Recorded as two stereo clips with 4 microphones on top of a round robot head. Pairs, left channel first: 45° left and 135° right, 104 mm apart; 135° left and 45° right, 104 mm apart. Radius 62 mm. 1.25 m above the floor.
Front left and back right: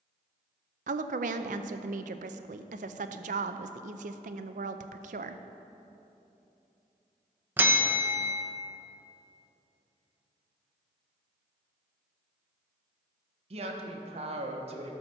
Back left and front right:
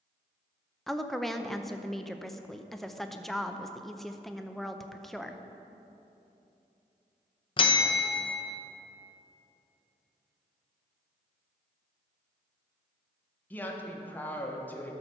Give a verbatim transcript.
"I'll look around," answered the Major briskly, as if such a job was the easiest thing in the world to procure. He ought to be proud to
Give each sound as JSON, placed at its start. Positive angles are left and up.
{"t": 0.9, "sound": "a woman speaking", "azimuth_deg": -140, "distance_m": 0.5}
{"t": 7.6, "sound": "a bell", "azimuth_deg": 160, "distance_m": 1.0}
{"t": 13.5, "sound": "a woman speaking", "azimuth_deg": -155, "distance_m": 1.2}